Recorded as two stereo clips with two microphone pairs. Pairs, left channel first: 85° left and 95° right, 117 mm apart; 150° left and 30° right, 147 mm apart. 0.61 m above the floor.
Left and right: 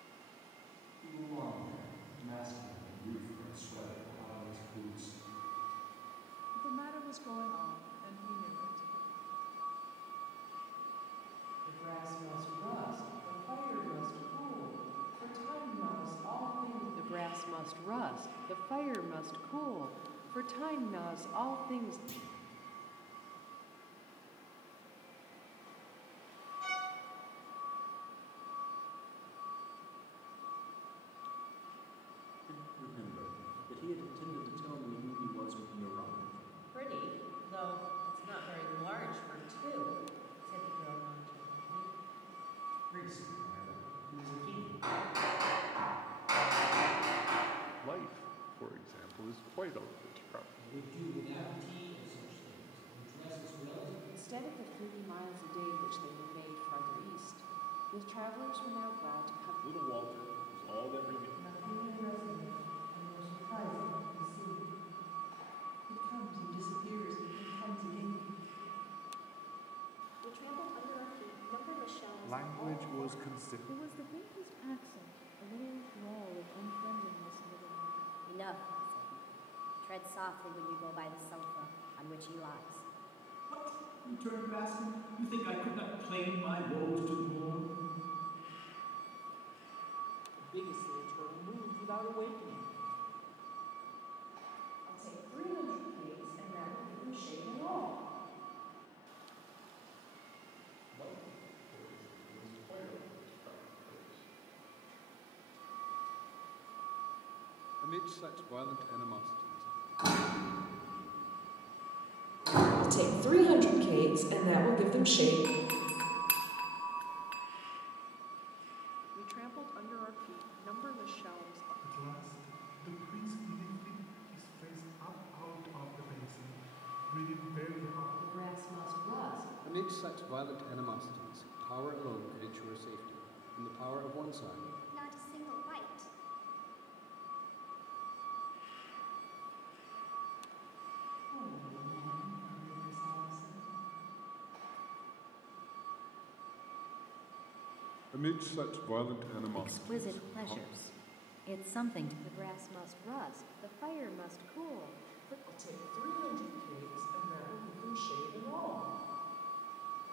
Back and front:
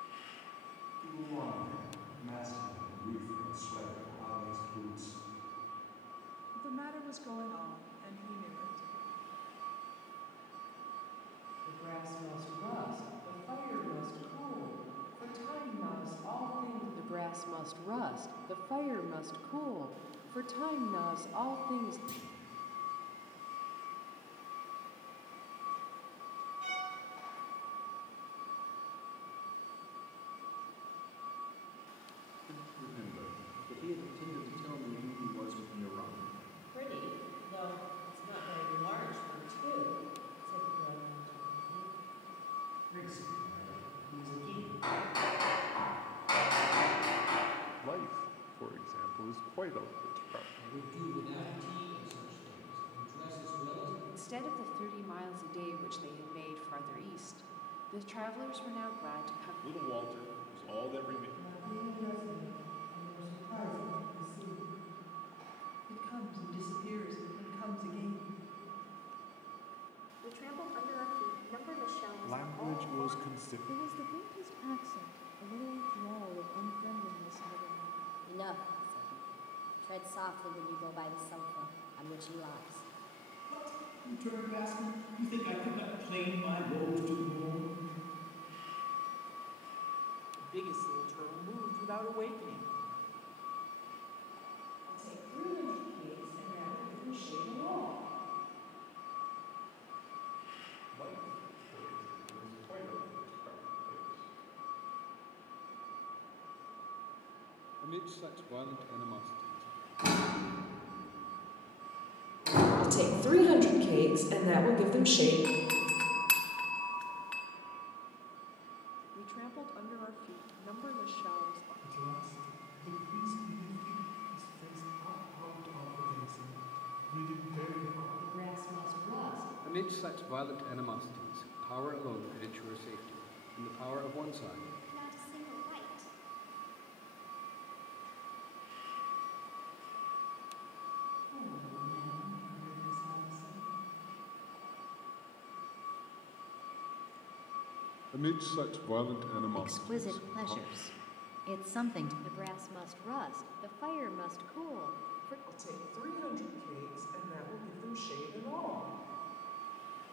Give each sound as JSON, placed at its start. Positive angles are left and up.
{"t": 1.0, "sound": "a man speaking", "azimuth_deg": -140, "distance_m": 6.0}
{"t": 6.5, "sound": "a woman speaking", "azimuth_deg": -75, "distance_m": 1.1}
{"t": 11.7, "sound": "a woman speaking", "azimuth_deg": -145, "distance_m": 4.0}
{"t": 17.0, "sound": "a woman speaking", "azimuth_deg": -25, "distance_m": 0.7}
{"t": 22.1, "sound": "a clunk", "azimuth_deg": -80, "distance_m": 1.6}
{"t": 26.6, "sound": "a violin", "azimuth_deg": 0, "distance_m": 1.6}
{"t": 32.5, "sound": "a man speaking", "azimuth_deg": 35, "distance_m": 1.3}
{"t": 36.7, "sound": "a woman speaking", "azimuth_deg": -175, "distance_m": 2.5}
{"t": 42.9, "sound": "a man speaking", "azimuth_deg": 170, "distance_m": 5.0}
{"t": 44.8, "sound": "hammering", "azimuth_deg": -150, "distance_m": 2.5}
{"t": 47.8, "sound": "a man speaking", "azimuth_deg": 145, "distance_m": 0.5}
{"t": 50.6, "sound": "a man speaking", "azimuth_deg": -80, "distance_m": 5.5}
{"t": 54.0, "sound": "a woman speaking", "azimuth_deg": -115, "distance_m": 1.2}
{"t": 59.6, "sound": "a man speaking", "azimuth_deg": 65, "distance_m": 1.1}
{"t": 61.4, "sound": "a woman speaking", "azimuth_deg": 180, "distance_m": 4.0}
{"t": 65.9, "sound": "a woman speaking", "azimuth_deg": -130, "distance_m": 3.5}
{"t": 70.2, "sound": "a woman speaking", "azimuth_deg": 85, "distance_m": 1.6}
{"t": 72.2, "sound": "a man speaking", "azimuth_deg": 145, "distance_m": 0.8}
{"t": 73.7, "sound": "a woman speaking", "azimuth_deg": 135, "distance_m": 0.6}
{"t": 78.3, "sound": "a woman speaking", "azimuth_deg": 145, "distance_m": 0.8}
{"t": 83.5, "sound": "a man speaking", "azimuth_deg": 160, "distance_m": 4.5}
{"t": 90.4, "sound": "a woman speaking", "azimuth_deg": 60, "distance_m": 1.4}
{"t": 94.9, "sound": "a woman speaking", "azimuth_deg": -15, "distance_m": 2.5}
{"t": 100.9, "sound": "a man speaking", "azimuth_deg": -135, "distance_m": 3.5}
{"t": 107.8, "sound": "a man speaking", "azimuth_deg": -10, "distance_m": 0.8}
{"t": 110.0, "sound": "a door slam", "azimuth_deg": -50, "distance_m": 3.0}
{"t": 112.8, "sound": "a woman speaking", "azimuth_deg": -70, "distance_m": 2.0}
{"t": 115.4, "sound": "a doorbell", "azimuth_deg": -140, "distance_m": 1.2}
{"t": 119.2, "sound": "a woman speaking", "azimuth_deg": -175, "distance_m": 0.9}
{"t": 121.8, "sound": "a man speaking", "azimuth_deg": 5, "distance_m": 2.5}
{"t": 128.2, "sound": "a woman speaking", "azimuth_deg": -50, "distance_m": 4.0}
{"t": 129.7, "sound": "a man speaking", "azimuth_deg": -130, "distance_m": 1.0}
{"t": 134.9, "sound": "a woman speaking", "azimuth_deg": 5, "distance_m": 1.7}
{"t": 141.3, "sound": "a woman speaking", "azimuth_deg": -40, "distance_m": 5.0}
{"t": 148.1, "sound": "a man speaking", "azimuth_deg": 130, "distance_m": 0.6}
{"t": 149.6, "sound": "a woman speaking", "azimuth_deg": 50, "distance_m": 0.6}
{"t": 152.2, "sound": "a woman speaking", "azimuth_deg": -110, "distance_m": 0.6}
{"t": 155.5, "sound": "a woman speaking", "azimuth_deg": -140, "distance_m": 2.5}